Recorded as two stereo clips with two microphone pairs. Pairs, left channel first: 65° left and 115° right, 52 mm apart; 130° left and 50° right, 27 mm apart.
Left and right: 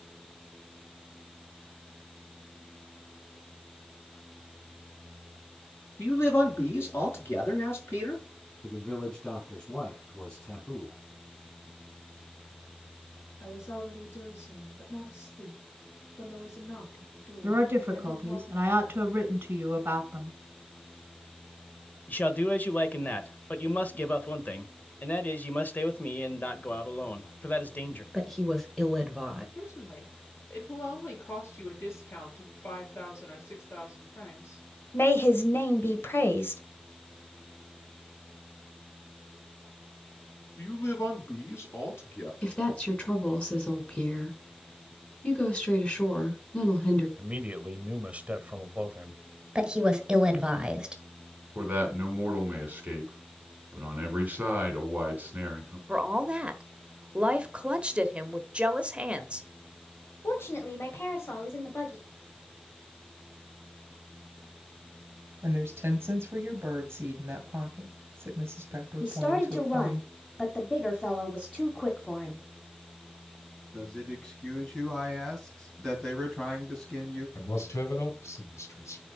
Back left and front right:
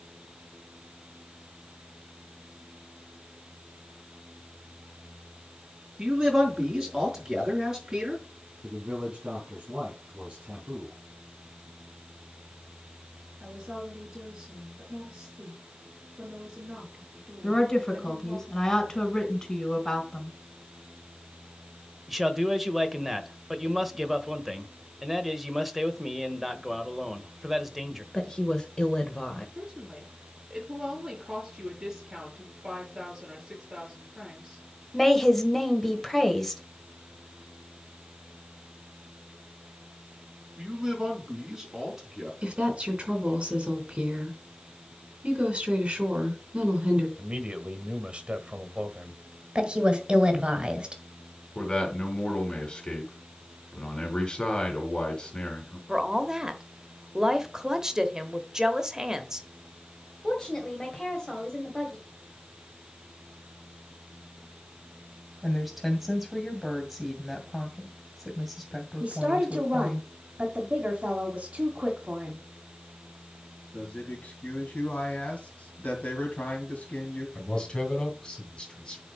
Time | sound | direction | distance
6.0 | a man speaking | 25° left | 4.5 m
8.6 | a man speaking | 5° right | 4 m
13.4 | a woman speaking | 25° left | 5 m
17.4 | a woman speaking | 165° right | 3 m
22.1 | a man speaking | 40° left | 1.2 m
28.1 | a woman speaking | 150° left | 1.2 m
29.6 | a woman speaking | 25° left | 6 m
34.9 | a woman speaking | 60° left | 1.4 m
40.6 | a man speaking | 25° left | 4.5 m
42.4 | a woman speaking | straight ahead | 3 m
47.2 | a man speaking | 60° right | 1.3 m
49.5 | a woman speaking | 55° right | 1.6 m
51.5 | a man speaking | 175° right | 3 m
55.9 | a woman speaking | 90° right | 1.1 m
60.2 | a woman speaking | 65° left | 2 m
65.4 | a woman speaking | 145° right | 2 m
69.0 | a woman speaking | 5° right | 1.7 m
73.7 | a man speaking | 150° left | 2.5 m
77.3 | a man speaking | 80° left | 2.5 m